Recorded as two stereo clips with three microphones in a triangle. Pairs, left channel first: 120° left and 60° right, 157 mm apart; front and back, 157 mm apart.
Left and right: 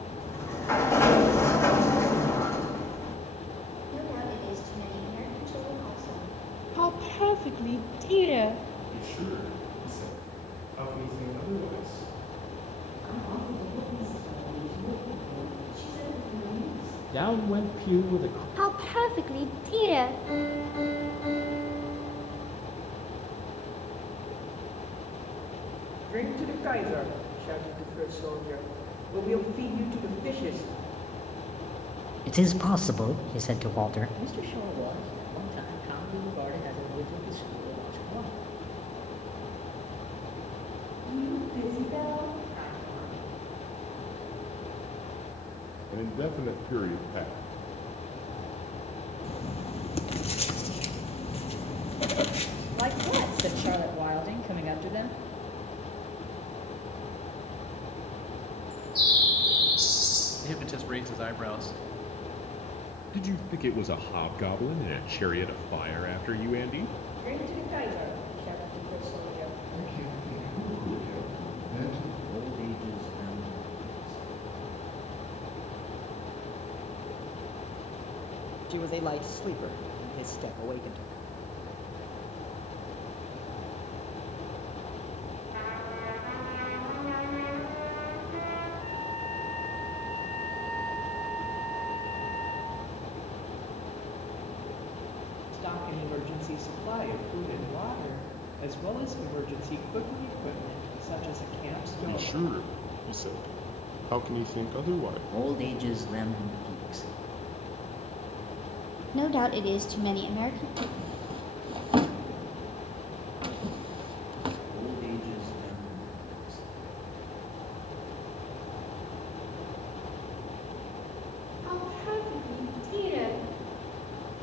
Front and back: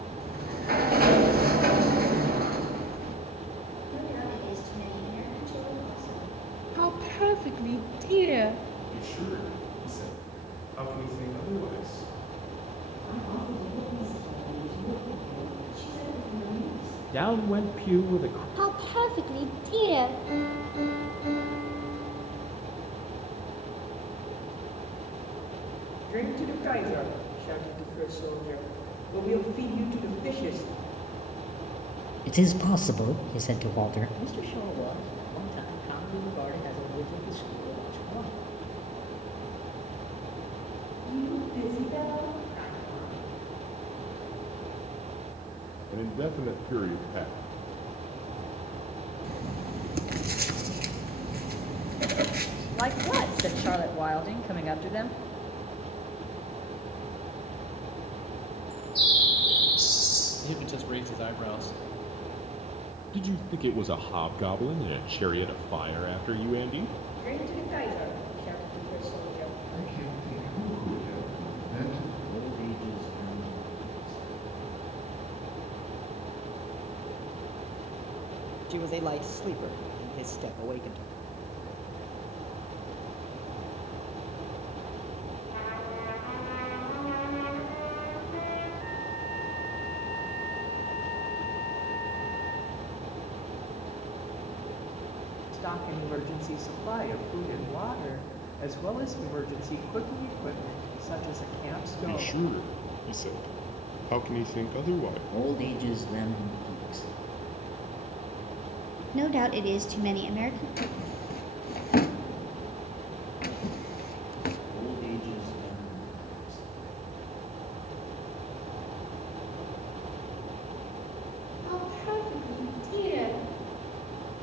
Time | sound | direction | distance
0.2 | a sliding door | 165° right | 1.2 m
3.9 | a woman speaking | 160° right | 3.5 m
6.8 | a woman speaking | 165° left | 0.7 m
8.9 | a man speaking | 90° right | 4.5 m
13.0 | a woman speaking | 135° right | 9.5 m
17.1 | a man speaking | 70° left | 0.8 m
18.6 | a woman speaking | 140° right | 0.7 m
20.3 | a piano | 130° right | 7.5 m
26.1 | a woman speaking | 15° left | 3.5 m
32.3 | a man speaking | 35° left | 0.9 m
34.2 | a man speaking | 35° right | 1.8 m
41.0 | a woman speaking | 30° right | 6.5 m
45.9 | a man speaking | 150° left | 0.8 m
49.2 | writing | 170° left | 1.0 m
52.8 | a woman speaking | 80° right | 1.2 m
58.7 | a bird | 55° right | 6 m
60.4 | a man speaking | 35° left | 1.1 m
63.1 | a man speaking | 120° left | 0.5 m
67.2 | a woman speaking | 25° right | 3.5 m
69.7 | a man speaking | 100° right | 5.5 m
72.2 | a man speaking | 25° left | 1.4 m
78.7 | a man speaking | 155° left | 0.6 m
85.5 | a trumpet | 40° right | 3.5 m
88.8 | a flute | 100° right | 7 m
95.5 | a woman speaking | 70° left | 2 m
102.1 | a man speaking | 15° right | 0.6 m
105.3 | a man speaking | 25° left | 1.6 m
109.1 | a woman speaking | 170° left | 0.8 m
110.8 | a drawer | 5° right | 0.5 m
114.7 | a man speaking | 40° right | 2.5 m
121.6 | a woman speaking | 10° left | 4 m